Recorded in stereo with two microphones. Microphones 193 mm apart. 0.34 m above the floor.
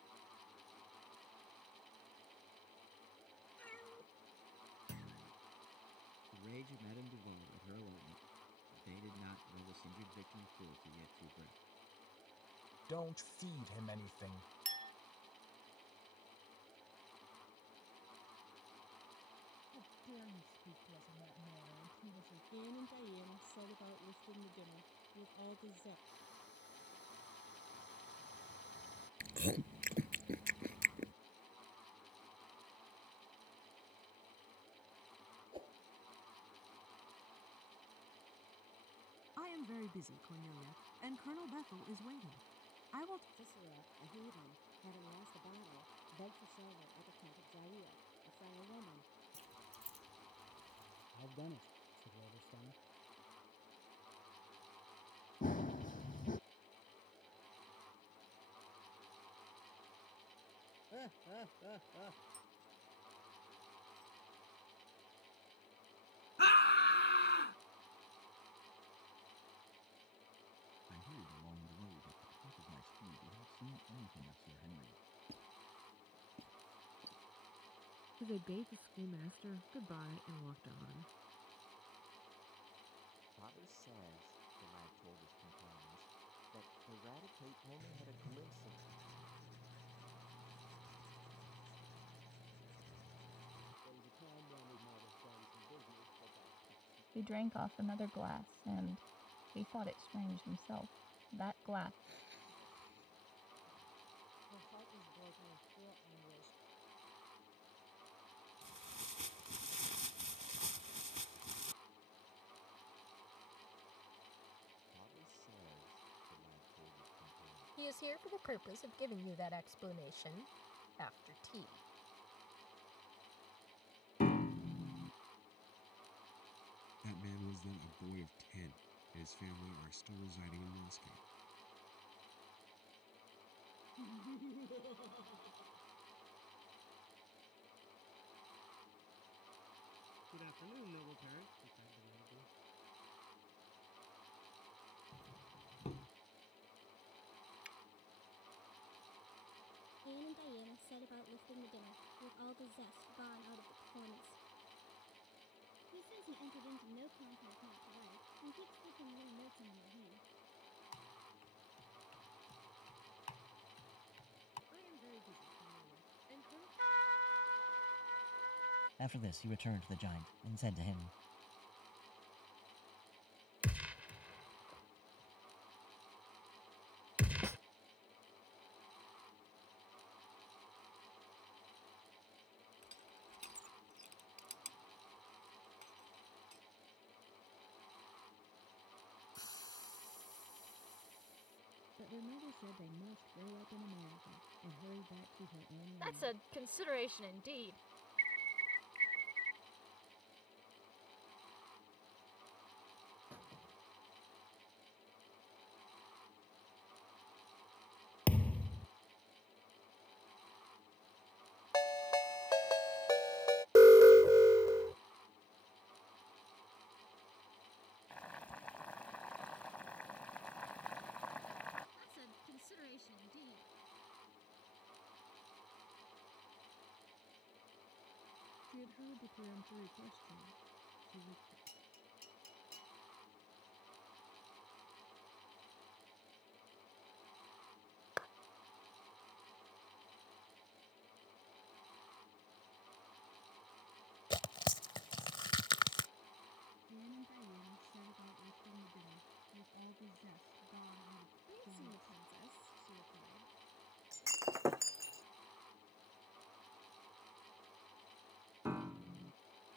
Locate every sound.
3.6 s a cat meowing: 10° left (ahead or behind)
4.9 s a clunk: 75° right (ahead or behind)
6.3 s a man speaking: 65° right (ahead or behind)
12.9 s a man speaking: 20° left (ahead or behind)
14.7 s a clink: 40° right (ahead or behind)
19.7 s a woman speaking: 20° left (ahead or behind)
22.5 s a woman speaking: 75° left (ahead or behind)
26.1 s a hair dryer: 75° left (ahead or behind)
29.2 s chewing: 50° right (ahead or behind)
35.5 s a whoosh: 25° right (ahead or behind)
39.4 s a woman speaking: 15° right (ahead or behind)
43.4 s a woman speaking: 45° left (ahead or behind)
49.3 s keys jangling: 35° right (ahead or behind)
51.1 s a man speaking: 50° left (ahead or behind)
55.4 s running footsteps: 50° left (ahead or behind)
60.9 s laughter: 15° left (ahead or behind)
62.3 s tapping: 15° right (ahead or behind)
66.4 s a scream: 70° left (ahead or behind)
70.9 s a man speaking: 5° left (ahead or behind)
75.3 s a squeak: 35° right (ahead or behind)
78.2 s a woman speaking: 10° right (ahead or behind)
83.4 s a man speaking: 15° right (ahead or behind)
87.8 s writing: 65° right (ahead or behind)
93.8 s a man speaking: 50° left (ahead or behind)
97.2 s a woman speaking: 5° right (ahead or behind)
102.0 s breathing: 80° right
104.5 s a woman speaking: 35° left (ahead or behind)
108.6 s tearing paper: 40° right (ahead or behind)
114.9 s a man speaking: 40° right (ahead or behind)
117.8 s a woman speaking: 20° left (ahead or behind)
124.2 s a piano: 50° left (ahead or behind)
127.0 s a man speaking: 65° left (ahead or behind)
134.0 s laughter: 80° left
140.3 s a man speaking: 45° right (ahead or behind)
145.1 s a doorbell: 40° left (ahead or behind)
147.6 s a finger snap: 5° right (ahead or behind)
150.1 s a woman speaking: 75° left (ahead or behind)
155.9 s a woman speaking: 80° right
160.9 s typing on a keyboard: 40° left (ahead or behind)
164.7 s a woman speaking: 5° left (ahead or behind)
166.8 s a trumpet: 65° right (ahead or behind)
169.0 s a man speaking: 50° left (ahead or behind)
173.6 s a gunshot: 10° right (ahead or behind)
177.4 s a snare drum: 15° right (ahead or behind)
182.8 s crushing: 40° right (ahead or behind)
189.3 s a hiss: 20° left (ahead or behind)
192.0 s a woman speaking: 50° right (ahead or behind)
196.0 s a woman speaking: 10° right (ahead or behind)
198.2 s an alarm: 35° right (ahead or behind)
203.3 s a squeak: 10° right (ahead or behind)
208.3 s a thud: 10° left (ahead or behind)
211.7 s a ringtone: 20° left (ahead or behind)
213.8 s an alarm: 20° right (ahead or behind)
218.1 s boiling: 10° left (ahead or behind)
222.0 s a woman speaking: 75° left (ahead or behind)
228.7 s a woman speaking: 70° left (ahead or behind)
231.7 s a bell: 55° right (ahead or behind)
238.2 s a clap: 5° right (ahead or behind)
244.3 s tearing paper: 25° left (ahead or behind)
246.9 s a woman speaking: 65° right (ahead or behind)
251.5 s a woman speaking: 50° left (ahead or behind)
254.1 s breaking glass: 15° right (ahead or behind)
258.6 s a piano: 15° right (ahead or behind)